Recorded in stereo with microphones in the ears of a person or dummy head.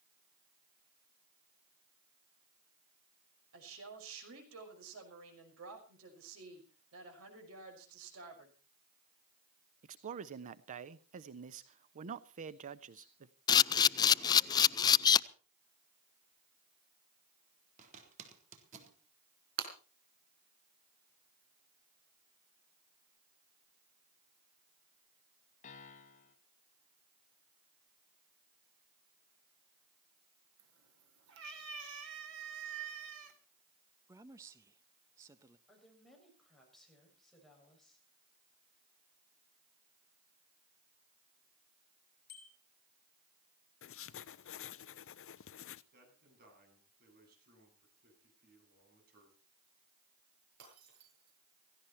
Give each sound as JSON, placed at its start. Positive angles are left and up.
{"t": 3.5, "sound": "a woman speaking", "side_deg": -80, "distance_m": 5.5}
{"t": 9.8, "sound": "a man speaking", "side_deg": -35, "distance_m": 0.8}
{"t": 13.5, "sound": "a camera shutter", "side_deg": 20, "distance_m": 0.5}
{"t": 17.8, "sound": "a zipper", "side_deg": -40, "distance_m": 3.5}
{"t": 19.6, "sound": "breaking glass", "side_deg": -60, "distance_m": 3.5}
{"t": 25.6, "sound": "a piano", "side_deg": 40, "distance_m": 2.5}
{"t": 30.6, "sound": "a cat meowing", "side_deg": -65, "distance_m": 2.5}
{"t": 34.1, "sound": "a woman speaking", "side_deg": -20, "distance_m": 1.0}
{"t": 35.7, "sound": "a woman speaking", "side_deg": 0, "distance_m": 7.0}
{"t": 42.3, "sound": "a bicycle bell", "side_deg": 45, "distance_m": 5.5}
{"t": 43.8, "sound": "writing", "side_deg": 60, "distance_m": 0.5}
{"t": 45.9, "sound": "a man speaking", "side_deg": -50, "distance_m": 9.5}
{"t": 50.6, "sound": "breaking glass", "side_deg": -65, "distance_m": 9.0}